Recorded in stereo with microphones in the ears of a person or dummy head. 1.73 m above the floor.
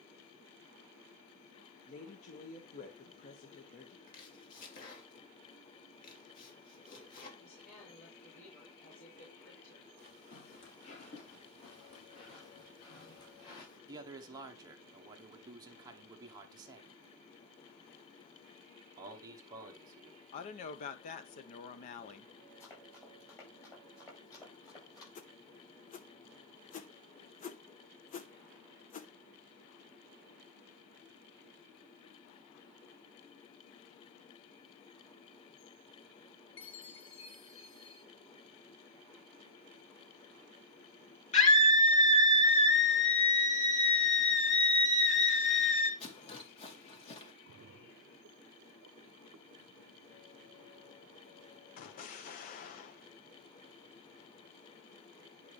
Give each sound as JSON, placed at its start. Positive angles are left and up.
{"t": 1.9, "sound": "a woman speaking", "side_deg": 40, "distance_m": 1.2}
{"t": 4.1, "sound": "chopping", "side_deg": 45, "distance_m": 2.5}
{"t": 7.4, "sound": "a woman speaking", "side_deg": 60, "distance_m": 5.0}
{"t": 10.0, "sound": "footsteps", "side_deg": 50, "distance_m": 5.0}
{"t": 13.9, "sound": "a man speaking", "side_deg": -15, "distance_m": 0.9}
{"t": 19.0, "sound": "a man speaking", "side_deg": -15, "distance_m": 1.0}
{"t": 20.3, "sound": "a woman speaking", "side_deg": 45, "distance_m": 0.9}
{"t": 22.6, "sound": "running footsteps", "side_deg": 15, "distance_m": 5.0}
{"t": 25.1, "sound": "a whoosh", "side_deg": 45, "distance_m": 0.8}
{"t": 36.6, "sound": "a chime", "side_deg": 25, "distance_m": 1.1}
{"t": 41.3, "sound": "a scream", "side_deg": 40, "distance_m": 1.8}
{"t": 46.0, "sound": "a rattle", "side_deg": 30, "distance_m": 1.8}
{"t": 47.5, "sound": "a splash", "side_deg": -65, "distance_m": 0.7}
{"t": 51.8, "sound": "an explosion", "side_deg": 50, "distance_m": 0.8}